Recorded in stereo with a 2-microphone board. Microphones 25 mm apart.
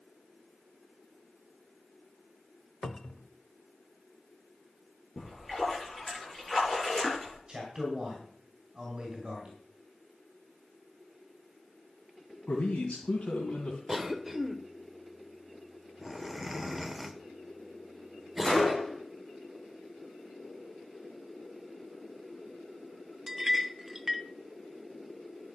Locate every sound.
2.8 s a cupboard door: 15° left (ahead or behind), 0.6 m
5.2 s a splash: 5° left (ahead or behind), 8 m
7.5 s a man speaking: 30° right (ahead or behind), 2.5 m
12.5 s a man speaking: 65° left (ahead or behind), 2.5 m
13.9 s a cough: 10° right (ahead or behind), 0.9 m
18.4 s a gunshot: 30° left (ahead or behind), 3 m
23.3 s a clink: 10° right (ahead or behind), 0.9 m